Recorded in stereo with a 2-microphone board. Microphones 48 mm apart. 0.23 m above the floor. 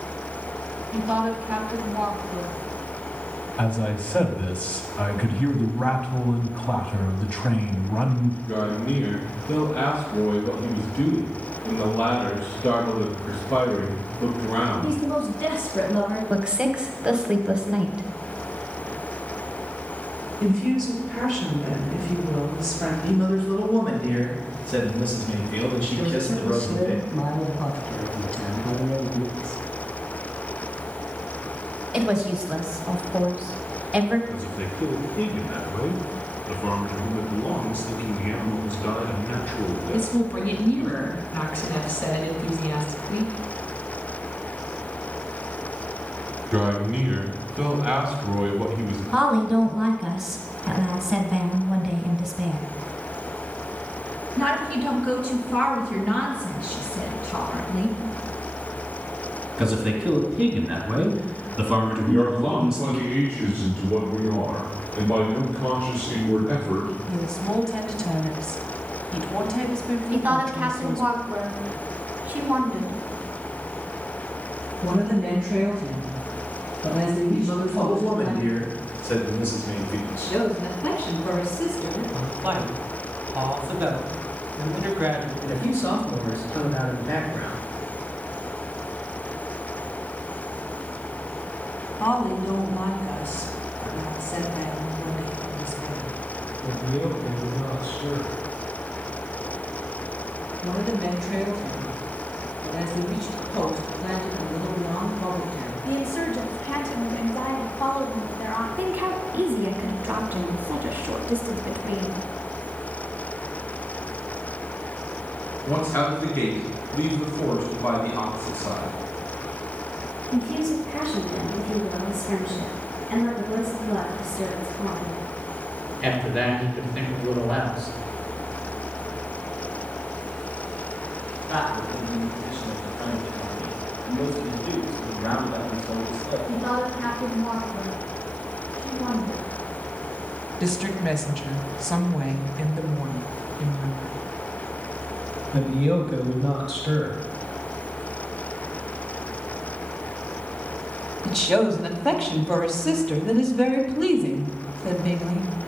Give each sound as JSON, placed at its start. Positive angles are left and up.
{"t": 0.9, "sound": "a woman speaking", "side_deg": -30, "distance_m": 1.2}
{"t": 3.6, "sound": "a man speaking", "side_deg": 30, "distance_m": 1.1}
{"t": 8.5, "sound": "a man speaking", "side_deg": 45, "distance_m": 3.0}
{"t": 14.8, "sound": "a woman speaking", "side_deg": 40, "distance_m": 3.0}
{"t": 16.3, "sound": "a woman speaking", "side_deg": -20, "distance_m": 1.0}
{"t": 20.4, "sound": "a woman speaking", "side_deg": 15, "distance_m": 4.0}
{"t": 23.0, "sound": "a man speaking", "side_deg": 30, "distance_m": 3.5}
{"t": 26.0, "sound": "a man speaking", "side_deg": 30, "distance_m": 1.9}
{"t": 31.9, "sound": "a woman speaking", "side_deg": -20, "distance_m": 0.9}
{"t": 34.3, "sound": "a man speaking", "side_deg": 35, "distance_m": 2.0}
{"t": 39.9, "sound": "a woman speaking", "side_deg": 45, "distance_m": 1.8}
{"t": 46.5, "sound": "a man speaking", "side_deg": -15, "distance_m": 1.6}
{"t": 49.1, "sound": "a woman speaking", "side_deg": -10, "distance_m": 1.4}
{"t": 54.4, "sound": "a woman speaking", "side_deg": 30, "distance_m": 3.0}
{"t": 59.6, "sound": "a man speaking", "side_deg": -10, "distance_m": 2.5}
{"t": 62.0, "sound": "a man speaking", "side_deg": 25, "distance_m": 4.0}
{"t": 67.1, "sound": "a woman speaking", "side_deg": 15, "distance_m": 1.4}
{"t": 70.1, "sound": "a woman speaking", "side_deg": -35, "distance_m": 1.6}
{"t": 74.8, "sound": "a woman speaking", "side_deg": 10, "distance_m": 4.0}
{"t": 77.3, "sound": "a man speaking", "side_deg": 50, "distance_m": 3.5}
{"t": 80.1, "sound": "a woman speaking", "side_deg": 50, "distance_m": 3.0}
{"t": 82.1, "sound": "a man speaking", "side_deg": -45, "distance_m": 1.5}
{"t": 85.4, "sound": "a man speaking", "side_deg": 50, "distance_m": 3.5}
{"t": 92.0, "sound": "a woman speaking", "side_deg": 50, "distance_m": 2.0}
{"t": 96.6, "sound": "a man speaking", "side_deg": 55, "distance_m": 4.0}
{"t": 100.6, "sound": "a woman speaking", "side_deg": 10, "distance_m": 3.5}
{"t": 105.8, "sound": "a woman speaking", "side_deg": 45, "distance_m": 1.5}
{"t": 108.8, "sound": "a woman speaking", "side_deg": -45, "distance_m": 1.4}
{"t": 115.7, "sound": "a man speaking", "side_deg": 50, "distance_m": 2.0}
{"t": 120.3, "sound": "a woman speaking", "side_deg": 10, "distance_m": 4.0}
{"t": 126.0, "sound": "a man speaking", "side_deg": 15, "distance_m": 3.0}
{"t": 131.5, "sound": "a man speaking", "side_deg": 25, "distance_m": 4.0}
{"t": 136.5, "sound": "a woman speaking", "side_deg": 30, "distance_m": 3.5}
{"t": 140.6, "sound": "a woman speaking", "side_deg": 10, "distance_m": 1.1}
{"t": 145.5, "sound": "a man speaking", "side_deg": -5, "distance_m": 1.2}
{"t": 151.2, "sound": "a woman speaking", "side_deg": 10, "distance_m": 1.2}